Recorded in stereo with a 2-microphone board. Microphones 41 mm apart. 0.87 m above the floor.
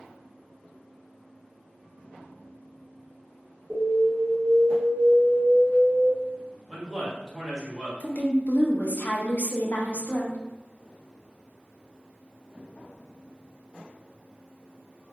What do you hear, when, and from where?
3.7 s an alarm: 20° right (ahead or behind), 1.3 m
6.7 s a man speaking: 5° right (ahead or behind), 1.0 m
8.0 s a woman speaking: 45° left (ahead or behind), 0.5 m